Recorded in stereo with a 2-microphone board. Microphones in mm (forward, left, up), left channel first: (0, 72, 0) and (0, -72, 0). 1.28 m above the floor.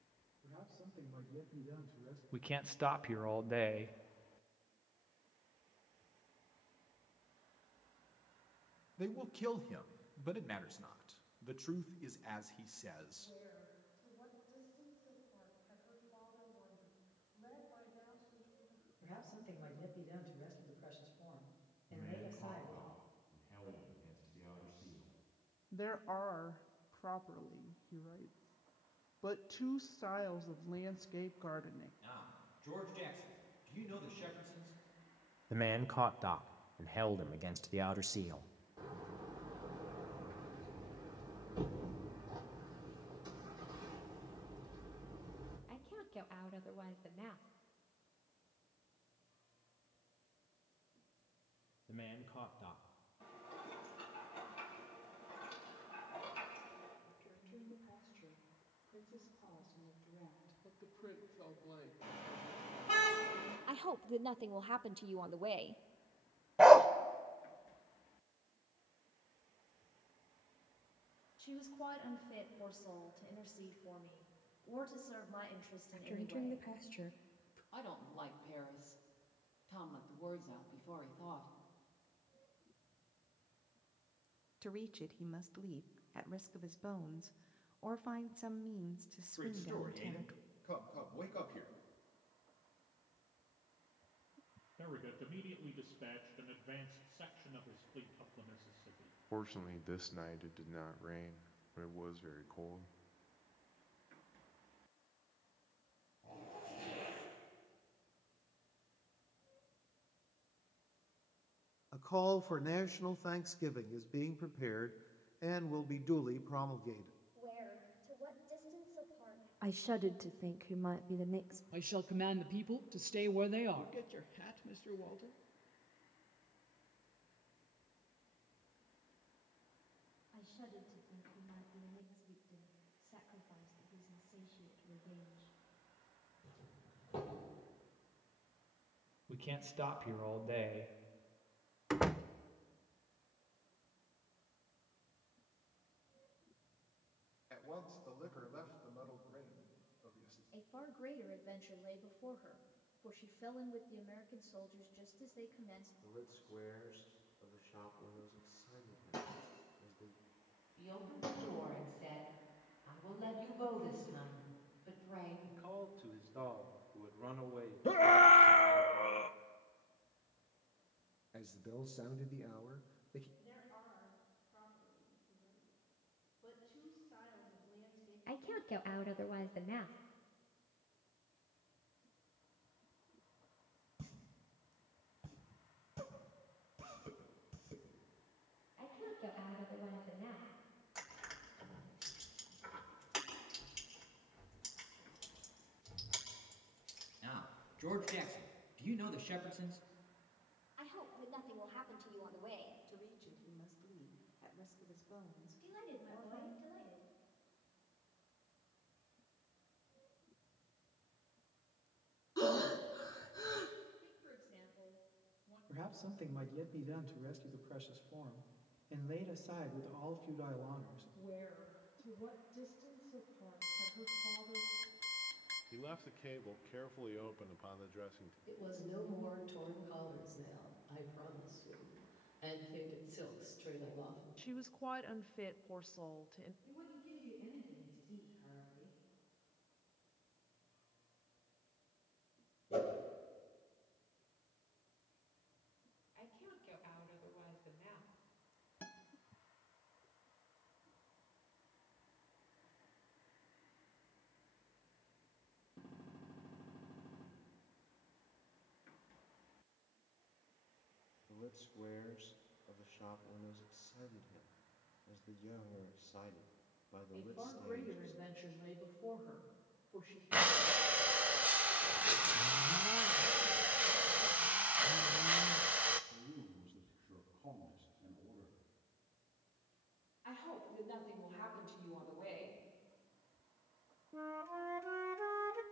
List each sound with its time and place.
0.4 s a man speaking: 45° right (ahead or behind), 3.5 m; by 2.2 s 25° right (ahead or behind), 1.6 m
2.3 s a man speaking: 10° right (ahead or behind), 0.7 m
9.0 s a man speaking: centre (ahead or behind), 1.1 m
13.2 s a woman speaking: 30° left (ahead or behind), 10 m
19.0 s a man speaking: 70° left (ahead or behind), 6.5 m
21.9 s a man speaking: 25° left (ahead or behind), 8.5 m
25.7 s a woman speaking: 25° left (ahead or behind), 0.7 m
32.0 s a man speaking: 65° left (ahead or behind), 8 m
35.5 s a man speaking: 20° right (ahead or behind), 0.6 m
38.8 s a door slam: 30° right (ahead or behind), 3 m
45.7 s a woman speaking: centre (ahead or behind), 0.9 m
51.9 s a man speaking: 45° left (ahead or behind), 1.1 m
53.2 s dishes clattering: 40° left (ahead or behind), 5 m
57.0 s a woman speaking: 70° left (ahead or behind), 4.5 m
60.6 s a woman speaking: 30° left (ahead or behind), 2.5 m
62.0 s a car horn: 50° left (ahead or behind), 4.5 m
63.7 s a woman speaking: 40° right (ahead or behind), 0.5 m
66.6 s a dog barking: 5° right (ahead or behind), 1.0 m
71.4 s a woman speaking: 30° left (ahead or behind), 3 m
75.9 s a woman speaking: 75° left (ahead or behind), 1.1 m
77.7 s a woman speaking: 40° left (ahead or behind), 2.5 m
84.6 s a woman speaking: 10° right (ahead or behind), 0.7 m
89.4 s a man speaking: 75° left (ahead or behind), 2.5 m
94.8 s a man speaking: 65° right (ahead or behind), 1.5 m
99.3 s a man speaking: 5° left (ahead or behind), 0.8 m
106.2 s a zipper: 75° left (ahead or behind), 5.5 m
111.9 s a man speaking: 20° left (ahead or behind), 0.6 m
117.3 s a woman speaking: 25° right (ahead or behind), 6 m
119.6 s a woman speaking: 20° right (ahead or behind), 0.8 m
121.7 s a woman speaking: 75° right (ahead or behind), 0.8 m
123.8 s a man speaking: 65° left (ahead or behind), 0.8 m
130.3 s a woman speaking: 30° left (ahead or behind), 7.5 m
136.4 s a doorbell: 45° left (ahead or behind), 6 m
139.3 s a man speaking: 50° right (ahead or behind), 1.4 m
141.9 s a door slam: centre (ahead or behind), 0.5 m
147.5 s a man speaking: 10° left (ahead or behind), 7 m
150.5 s a woman speaking: 20° left (ahead or behind), 2.5 m
156.0 s a man speaking: 20° left (ahead or behind), 3.5 m
159.1 s breaking glass: 25° left (ahead or behind), 6.5 m
160.8 s a woman speaking: 85° left, 10 m
165.5 s a man speaking: 15° right (ahead or behind), 3 m
167.8 s a scream: 50° left (ahead or behind), 0.9 m
171.3 s a man speaking: 5° left (ahead or behind), 1.0 m
173.4 s a woman speaking: 35° left (ahead or behind), 9.5 m
178.3 s a woman speaking: 85° left, 0.7 m
184.0 s a pop: 45° right (ahead or behind), 4 m
188.8 s a woman speaking: 55° left (ahead or behind), 6 m
190.9 s crushing: 5° right (ahead or behind), 6.5 m
197.2 s a man speaking: 75° right (ahead or behind), 2 m
200.8 s a woman speaking: 45° right (ahead or behind), 3.5 m
202.9 s a woman speaking: 45° left (ahead or behind), 3.5 m
205.6 s a woman speaking: 85° left, 7 m
212.4 s breathing: 25° left (ahead or behind), 2 m
214.0 s a woman speaking: 55° left (ahead or behind), 7 m
215.7 s a man speaking: 45° right (ahead or behind), 2.5 m
221.2 s a woman speaking: 45° left (ahead or behind), 7 m
223.6 s an alarm clock: 20° left (ahead or behind), 0.9 m
225.7 s a man speaking: 10° left (ahead or behind), 0.9 m
228.5 s a woman speaking: 60° left (ahead or behind), 7 m
234.4 s a woman speaking: 5° left (ahead or behind), 0.6 m
236.6 s a woman speaking: 60° left (ahead or behind), 7.5 m
242.7 s a whoosh: 45° left (ahead or behind), 7 m
246.2 s a woman speaking: 60° left (ahead or behind), 4.5 m
248.8 s a guitar: 10° left (ahead or behind), 1.2 m
255.8 s a gunshot: 45° left (ahead or behind), 6.5 m
261.3 s a man speaking: 55° left (ahead or behind), 1.4 m
267.1 s a woman speaking: 15° left (ahead or behind), 4 m
270.3 s breathing: 10° right (ahead or behind), 0.7 m
276.1 s a man speaking: 55° right (ahead or behind), 3 m
280.2 s a woman speaking: 85° left, 9.5 m
284.1 s a flute: 20° right (ahead or behind), 0.8 m